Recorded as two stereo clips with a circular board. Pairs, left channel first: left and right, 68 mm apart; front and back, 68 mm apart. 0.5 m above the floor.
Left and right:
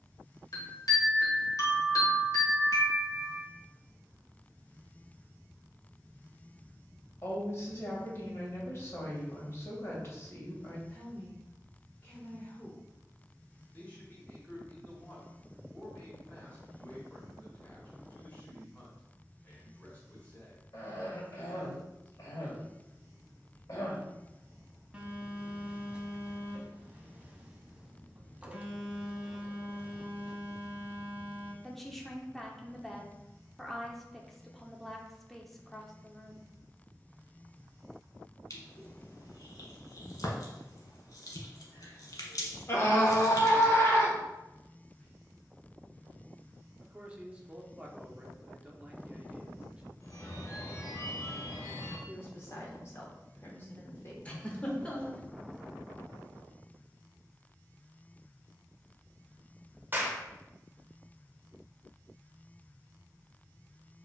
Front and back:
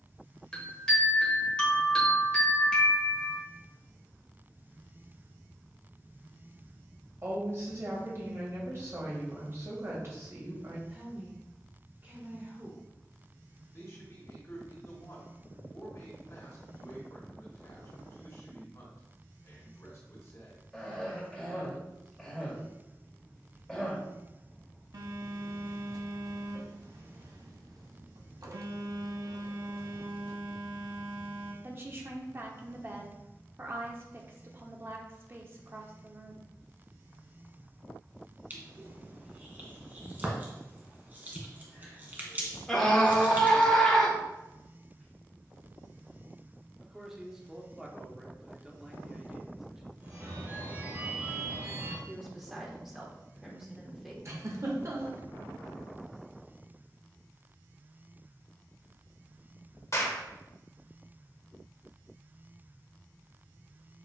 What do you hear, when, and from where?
0.5 s a chime: 75° left, 1.3 m
7.2 s a woman speaking: 135° left, 1.8 m
10.9 s a woman speaking: 135° left, 1.5 m
13.7 s a man speaking: 30° left, 2.5 m
20.7 s a cough: 85° left, 2 m
24.9 s a phone buzzing: 160° right, 0.8 m
31.6 s a woman speaking: 175° left, 0.8 m
38.5 s crushing: 115° left, 1.1 m
42.7 s a scream: 85° left, 1.2 m
45.0 s whispering: 50° left, 1.4 m
46.8 s a man speaking: 110° right, 0.7 m
50.0 s a phone ringing: 125° left, 1.3 m
52.1 s a woman speaking: 100° left, 1.2 m
54.2 s a giggle: 155° left, 0.9 m
59.9 s a clap: 30° right, 0.9 m